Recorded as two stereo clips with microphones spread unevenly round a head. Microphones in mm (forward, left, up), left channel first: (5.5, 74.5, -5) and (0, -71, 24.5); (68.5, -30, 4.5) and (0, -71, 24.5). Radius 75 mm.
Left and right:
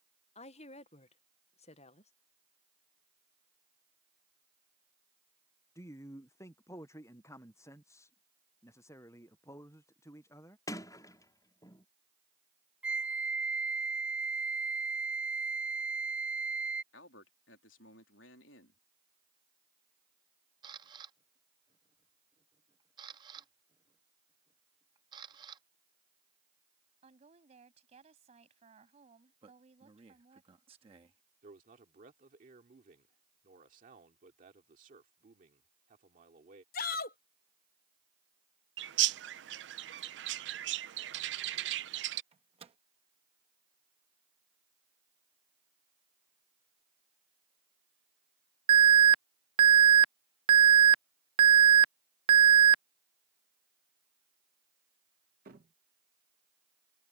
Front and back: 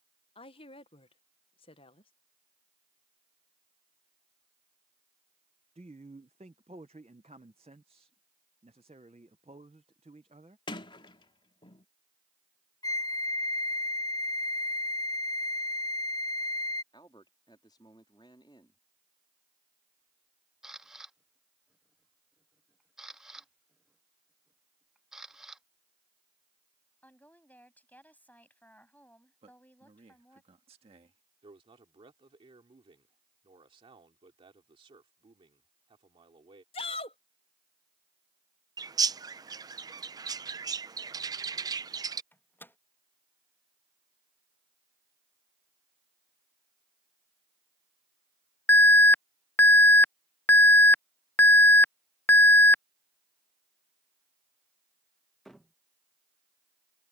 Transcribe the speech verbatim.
"I hear Edward," said Alice. "Do you think poetry and common sense necessarily opposed to each other?" Albert at this moment ran in. On going there to get a site for our home, but though we looked Maria for more could not stay. There was not a breath of air moving, nor a sound but that of the surf booming half a mile away. No!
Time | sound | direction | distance
0.3 | a woman speaking | 40° left | ?
5.8 | a man speaking | 160° left | ?
10.7 | a sliding door | 15° left | ?
12.8 | a flute | 20° right | ?
16.9 | a man speaking | 95° left | ?
20.6 | a camera shutter | 90° right | ?
27.0 | a woman speaking | 40° right | ?
29.4 | a man speaking | 150° right | ?
31.4 | a man speaking | 135° right | ?
36.7 | a shout | 55° left | ?
38.8 | a bird | 105° right | ?
42.3 | a microwave | 40° right | ?
48.7 | an alarm | 40° right | ?
55.5 | a cupboard door | 55° right | ?